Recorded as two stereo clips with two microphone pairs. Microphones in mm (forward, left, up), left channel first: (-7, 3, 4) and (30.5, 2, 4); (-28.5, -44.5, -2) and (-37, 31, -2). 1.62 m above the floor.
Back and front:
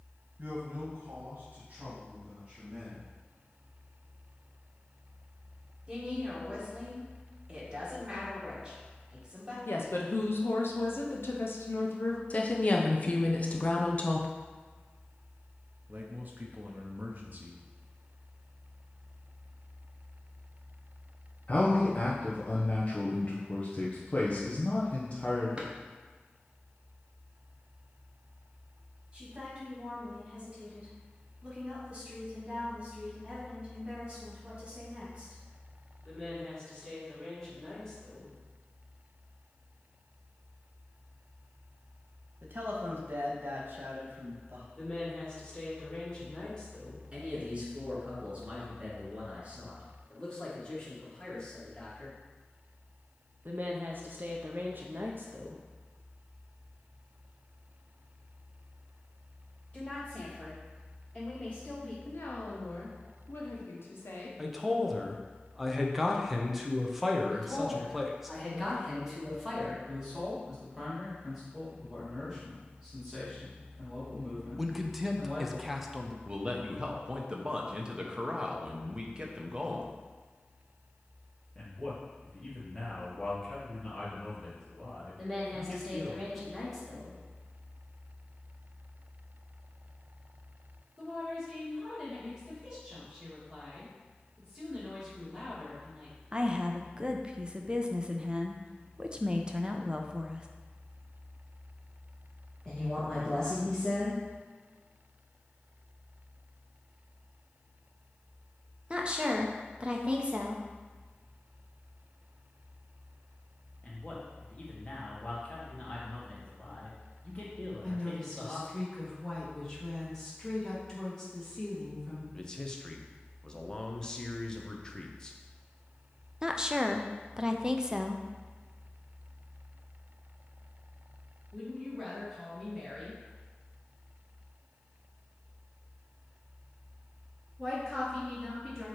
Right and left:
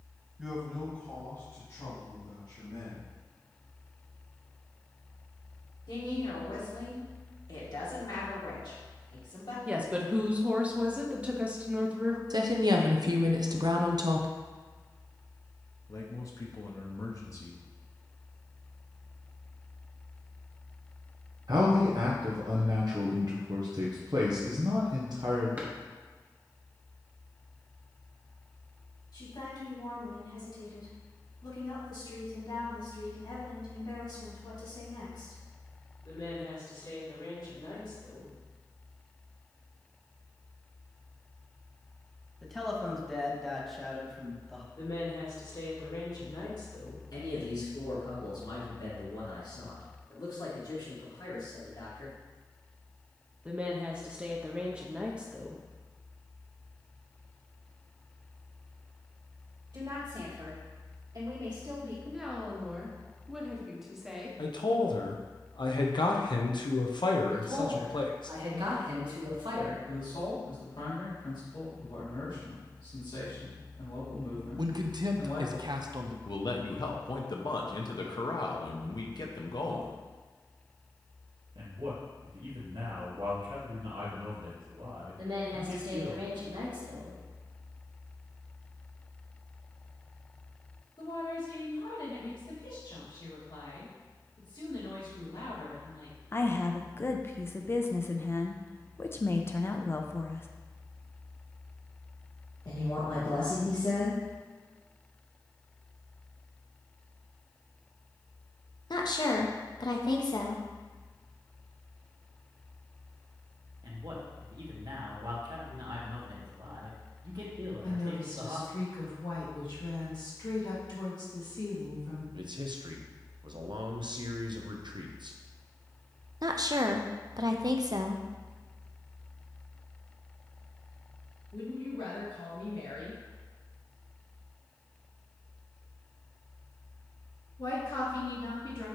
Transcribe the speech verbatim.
You have no cause to trouble about your men. Dinging or whistling, it doesn't matter which. Takes them back. Yes, but whose horse was it that took us to North River? Set in Yum in a few minutes to ground on top. Like most people in an emergency. How the act of unnatural intercourse takes place is not entirely. She thanked me warmly and hesitated, looking up the street and down the street in evident embarrassment what to say next. The man has to stay at the ranch at nights, though. The telephone's dead, Dad shouted from the... The man has to stay at the ranch at nights, though. Any of these four couples might have been the one I sought. It looks like Egyptian papyrus, said the doctor. The man has to stay at the ranch at nights, though. Do not, Sanford. And we may still be... Now, Eleanor, what have you to say? I told her I had got him to a fire at such a place. I had got him to a fire. The assault is the primary principle of our nourishment, sensation, and local movement. When contempt is cast on the... We'll let you help point the bunch into the corral when we get them going. And what, even now, while Katerina Ivanovna is alive... The man has to stay at the ranch at nights, though. The water is getting hot and it makes the fish jump, she replied. But soon the noise grew louder and like... I have a good piece of business in hand, which may turn out well for us. And you want my blessing, he said? Not sure, but I think so. And what, even now, while Katerina Ivanovna is alive, you get ill and I noticed a streak of white which ran straight up towards the ceiling from... Its history was a long series of retreats. Not sure, but I think so. Wouldn't you rather call me Mary? White coffee need not be drunk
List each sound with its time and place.
0.4 s a man speaking: 20° left, 1.2 m; by 3.0 s 65° right, 3.5 m
5.9 s a woman speaking: 70° right, 2 m
9.7 s a woman speaking: 170° left, 0.8 m
12.3 s a woman speaking: 125° left, 0.7 m
15.9 s a man speaking: 40° right, 0.8 m
21.5 s a man speaking: 125° left, 0.8 m
25.6 s a drawer: 40° left, 1.0 m
29.1 s a woman speaking: 65° right, 2.5 m
36.0 s a woman speaking: 100° right, 3 m
42.4 s a man speaking: 5° left, 1.2 m
44.8 s a woman speaking: 110° right, 2 m
47.1 s a man speaking: 60° right, 2.5 m
50.1 s a man speaking: 115° right, 1.9 m
53.5 s a woman speaking: 25° left, 0.6 m
59.7 s a woman speaking: 130° left, 2 m
62.0 s a woman speaking: straight behind, 1.0 m
64.4 s a man speaking: 85° right, 0.8 m
67.3 s a man speaking: 90° left, 1.9 m
69.9 s a man speaking: 80° right, 2.5 m
74.6 s a man speaking: 85° left, 0.7 m
76.2 s a man speaking: 65° right, 0.9 m
81.5 s a man speaking: 95° left, 1.5 m
85.2 s a woman speaking: 90° left, 1.9 m
91.0 s a woman speaking: 80° right, 3 m
96.3 s a woman speaking: 50° right, 0.6 m
102.7 s a woman speaking: 105° right, 1.5 m
108.9 s a woman speaking: 60° right, 0.9 m
113.8 s a man speaking: 120° left, 1.7 m
117.8 s a woman speaking: 100° right, 1.9 m
122.3 s a man speaking: 105° left, 0.8 m
126.4 s a woman speaking: 70° left, 0.5 m
131.5 s a woman speaking: 90° right, 1.8 m
137.6 s a woman speaking: 95° right, 3 m